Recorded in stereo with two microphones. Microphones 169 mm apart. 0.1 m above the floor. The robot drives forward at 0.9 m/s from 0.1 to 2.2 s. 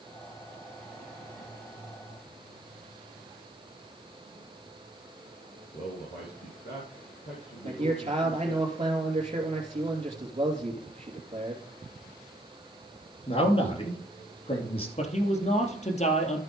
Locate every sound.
5.7 s a man speaking: 70° left (ahead or behind), 4.5 m
7.6 s a man speaking: 45° right (ahead or behind), 2.5 m
13.3 s a man speaking: 35° left (ahead or behind), 2.5 m
15.0 s a man speaking: 40° left (ahead or behind), 1.9 m